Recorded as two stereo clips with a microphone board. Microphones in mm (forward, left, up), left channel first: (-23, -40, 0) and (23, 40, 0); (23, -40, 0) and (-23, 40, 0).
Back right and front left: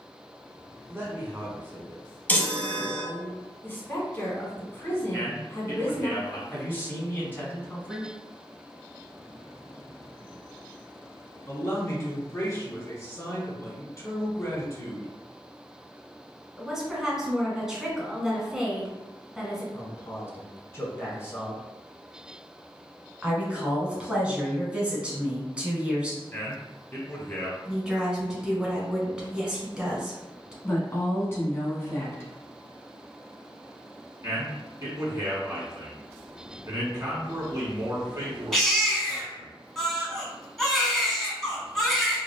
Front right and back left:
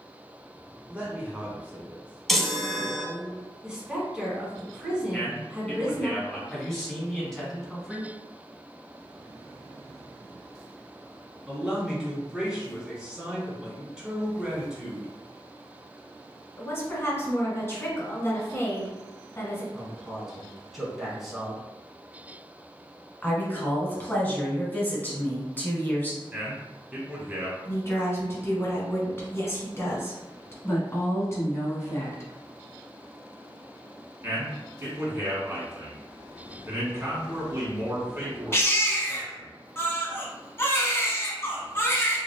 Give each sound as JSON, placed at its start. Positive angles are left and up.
{"t": 0.9, "sound": "a man speaking", "azimuth_deg": 70, "distance_m": 1.2}
{"t": 2.3, "sound": "a chime", "azimuth_deg": -150, "distance_m": 0.7}
{"t": 3.6, "sound": "a woman speaking", "azimuth_deg": -165, "distance_m": 1.3}
{"t": 5.1, "sound": "a man speaking", "azimuth_deg": -140, "distance_m": 1.2}
{"t": 6.5, "sound": "a man speaking", "azimuth_deg": -135, "distance_m": 1.3}
{"t": 11.5, "sound": "a man speaking", "azimuth_deg": -150, "distance_m": 1.3}
{"t": 16.6, "sound": "a woman speaking", "azimuth_deg": -20, "distance_m": 1.2}
{"t": 19.7, "sound": "a man speaking", "azimuth_deg": -155, "distance_m": 1.4}
{"t": 23.2, "sound": "a woman speaking", "azimuth_deg": -5, "distance_m": 1.2}
{"t": 26.3, "sound": "a man speaking", "azimuth_deg": -170, "distance_m": 1.2}
{"t": 27.6, "sound": "a woman speaking", "azimuth_deg": -25, "distance_m": 1.2}
{"t": 30.6, "sound": "a woman speaking", "azimuth_deg": -85, "distance_m": 1.1}
{"t": 34.2, "sound": "a man speaking", "azimuth_deg": 80, "distance_m": 1.5}
{"t": 38.5, "sound": "a baby crying", "azimuth_deg": -35, "distance_m": 0.9}